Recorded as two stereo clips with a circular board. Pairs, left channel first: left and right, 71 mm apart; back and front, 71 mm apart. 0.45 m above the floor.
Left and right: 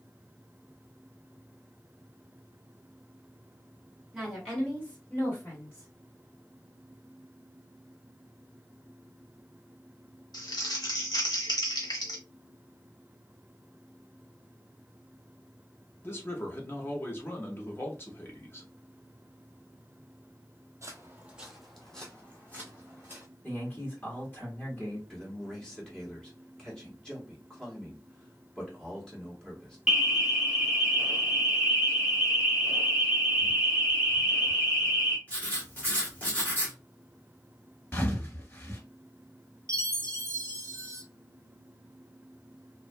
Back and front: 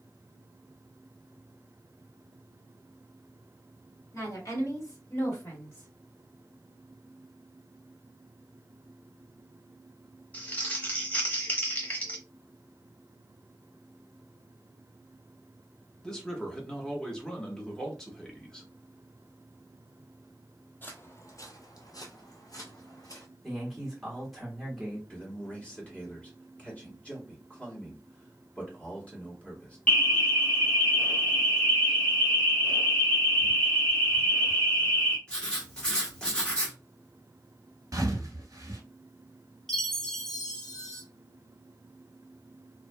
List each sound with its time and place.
4.1 s a woman speaking: straight behind, 1.7 m; by 5.9 s 130° left, 1.9 m
10.3 s crumpling: 110° left, 0.8 m
16.0 s a man speaking: 105° left, 0.8 m
20.8 s footsteps: 120° right, 0.7 m; by 23.3 s 150° left, 1.6 m
23.4 s a man speaking: 90° left, 1.2 m
25.1 s a man speaking: 150° left, 1.0 m
29.9 s an alarm: 150° right, 0.8 m
35.3 s writing: 120° left, 1.1 m
37.9 s a thud: 35° left, 0.8 m
39.7 s a chime: 100° right, 0.7 m